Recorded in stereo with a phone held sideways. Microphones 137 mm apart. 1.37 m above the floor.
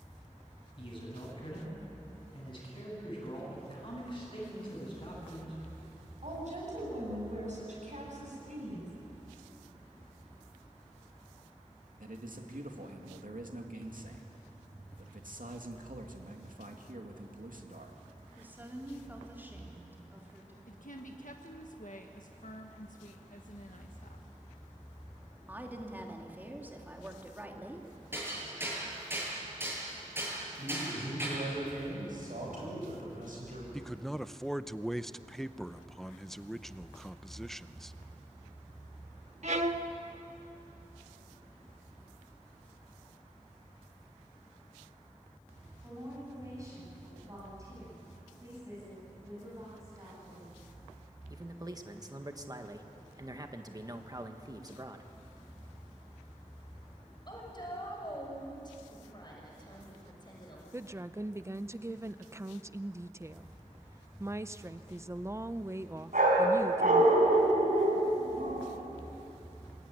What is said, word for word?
He is a doctor, and his characters draw comic statements of his doctrines. All gentlewomen wear such caps as these. And it is a beautiful animal, there is no gainsaying. But if its size and colors are magnified here within Pellucidar. I suddenly felt ashamed of her. It can be kept in this way, as firm and sweet as in an ice house. I didn't have any fears if I worked it rightly. He could not afford to waste paper upon his original compositions. For more information and volunteer, please visit Riverrocks dot org. Even the policemen slumbered slyly, and there happened to be no prowling thieves abroad. The dragon began to give an account in detail. My strength is a long way off, and you can...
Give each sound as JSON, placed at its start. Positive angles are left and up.
{"t": 0.8, "sound": "a man speaking", "side_deg": 35, "distance_m": 10.0}
{"t": 6.2, "sound": "a woman speaking", "side_deg": -60, "distance_m": 8.5}
{"t": 12.0, "sound": "a man speaking", "side_deg": -80, "distance_m": 2.5}
{"t": 18.4, "sound": "a woman speaking", "side_deg": -15, "distance_m": 4.0}
{"t": 20.7, "sound": "a woman speaking", "side_deg": 75, "distance_m": 1.4}
{"t": 25.5, "sound": "a woman speaking", "side_deg": -15, "distance_m": 2.5}
{"t": 28.1, "sound": "hammering", "side_deg": -15, "distance_m": 8.0}
{"t": 30.6, "sound": "a man speaking", "side_deg": -80, "distance_m": 8.5}
{"t": 33.7, "sound": "a man speaking", "side_deg": 0, "distance_m": 0.7}
{"t": 39.4, "sound": "a violin", "side_deg": -55, "distance_m": 1.2}
{"t": 45.8, "sound": "a woman speaking", "side_deg": -25, "distance_m": 9.5}
{"t": 51.3, "sound": "a man speaking", "side_deg": -30, "distance_m": 1.7}
{"t": 57.3, "sound": "a woman speaking", "side_deg": 35, "distance_m": 6.5}
{"t": 60.7, "sound": "a woman speaking", "side_deg": -20, "distance_m": 0.6}
{"t": 66.1, "sound": "a dog barking", "side_deg": -75, "distance_m": 4.5}